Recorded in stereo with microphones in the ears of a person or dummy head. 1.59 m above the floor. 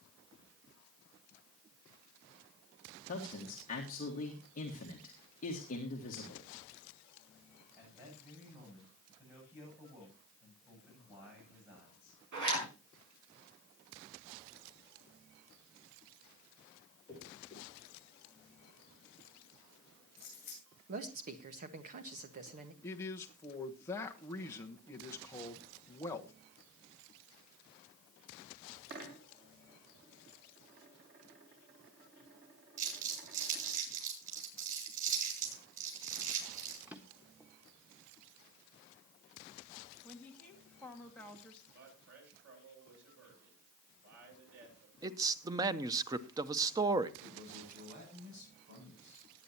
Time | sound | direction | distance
3.1 | a man speaking | 45° left (ahead or behind) | 1.7 m
7.8 | a man speaking | 10° right (ahead or behind) | 9.5 m
12.3 | a zipper | 70° right (ahead or behind) | 7 m
17.1 | a dropped coin | 10° left (ahead or behind) | 9 m
20.9 | a man speaking | 45° right (ahead or behind) | 1.5 m
22.8 | a man speaking | 15° left (ahead or behind) | 1.2 m
28.9 | a dropped coin | 55° right (ahead or behind) | 4 m
32.8 | crumpling | 50° right (ahead or behind) | 6.5 m
36.9 | a drawer | 10° right (ahead or behind) | 1.2 m
40.0 | a woman speaking | 5° left (ahead or behind) | 2 m
41.7 | a man speaking | 65° right (ahead or behind) | 7.5 m
45.0 | a man speaking | 20° right (ahead or behind) | 0.8 m
47.2 | a man speaking | 55° right (ahead or behind) | 7.5 m